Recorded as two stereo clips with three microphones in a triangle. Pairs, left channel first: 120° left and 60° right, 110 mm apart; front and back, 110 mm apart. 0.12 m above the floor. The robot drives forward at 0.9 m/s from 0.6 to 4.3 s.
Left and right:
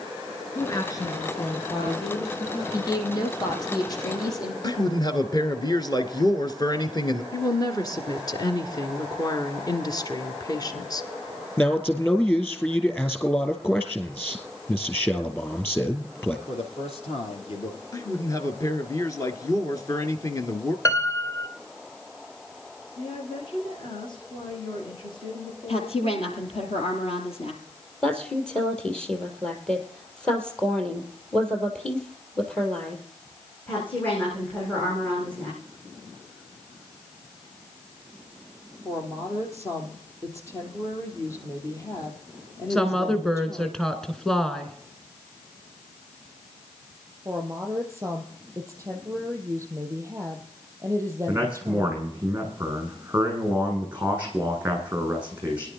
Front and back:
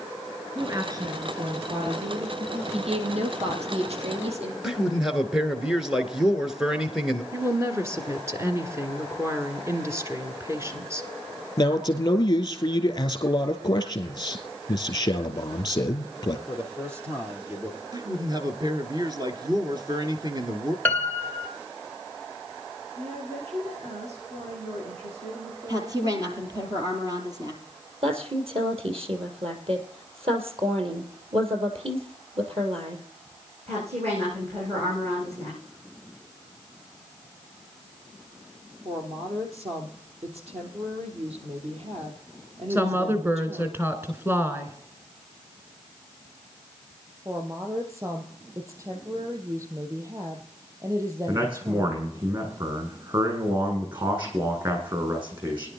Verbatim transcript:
No, actually, so uh, you he, he gave no thought to the extraneous I influence. wouldn't have a pair of ears like yours for anything in the. I will never submit to anything requiring industry and patience. Now, it's of no use for you to ask a lot of questions, Missus Shallabam said. Play. For the first time, you look. I wouldn't have a pair of ears like yours for anything in the world. May I venture to ask why you're interested in the Patsy ran up and put her arm around his neck. Such futility, she reflected, self-scorning, was of a piece with her life. Patsy ran up and put her arm around his neck. For a moderate sum, its temporary use may be had. And some other birds are taught to fly. For a moderate sum, its temporary use may be had, and it is then. The next morning, he met Fern, hurrying along the posh walk after a recitation.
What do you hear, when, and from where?
0.6 s a woman speaking: 140° left, 1.7 m; by 2.6 s 165° left, 3 m
2.7 s a woman speaking: 170° left, 3.5 m
4.6 s a man speaking: 95° left, 1.8 m
7.3 s a woman speaking: 130° left, 1.9 m
11.6 s a man speaking: 50° left, 2.5 m
16.5 s a man speaking: 115° left, 4 m
17.9 s a man speaking: 160° left, 1.4 m
20.9 s a piano: 70° left, 1.3 m
23.0 s a woman speaking: 165° left, 6.5 m
25.7 s a woman speaking: 130° left, 3.5 m
28.0 s a woman speaking: 160° right, 3 m
33.7 s a woman speaking: 165° right, 8 m
38.9 s a woman speaking: straight behind, 3.5 m
42.7 s a woman speaking: 165° right, 1.5 m
47.2 s a woman speaking: 125° right, 4.5 m
51.3 s a man speaking: 135° right, 6.5 m